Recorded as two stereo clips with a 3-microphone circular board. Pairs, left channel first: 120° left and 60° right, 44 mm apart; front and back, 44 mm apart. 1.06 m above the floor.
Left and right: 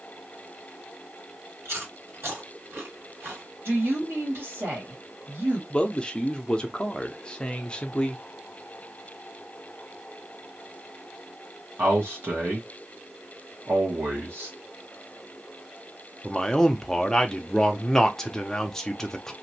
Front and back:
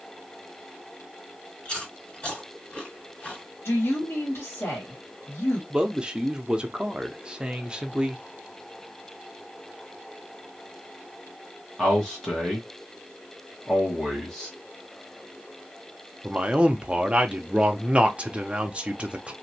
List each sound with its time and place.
1.6 s chewing: 70° right, 2.5 m
3.6 s a woman speaking: 30° right, 1.5 m
5.7 s a man speaking: 150° left, 0.6 m
11.8 s a man speaking: 80° right, 1.4 m
16.2 s a man speaking: 170° right, 0.6 m